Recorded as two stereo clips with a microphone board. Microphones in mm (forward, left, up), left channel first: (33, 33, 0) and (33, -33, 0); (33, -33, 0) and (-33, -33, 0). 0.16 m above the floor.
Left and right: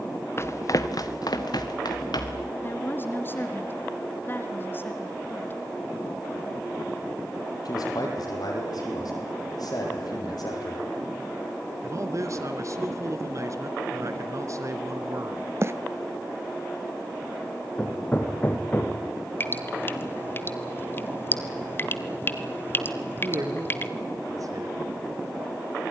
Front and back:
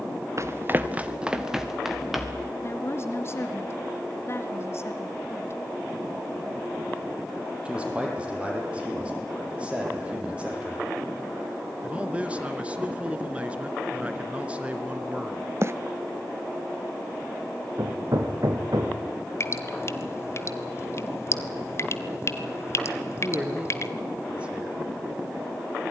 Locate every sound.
0.4 s running footsteps: 140° left, 1.2 m; by 2.5 s 90° left, 4 m
2.6 s a woman speaking: 35° left, 2 m
7.7 s a man speaking: 105° left, 6.5 m
11.8 s a man speaking: 115° right, 1.9 m
15.6 s a bird: 135° right, 0.9 m
17.8 s hammering: 155° left, 2.5 m
19.4 s dripping: 35° left, 1.2 m
23.2 s a man speaking: 110° right, 3 m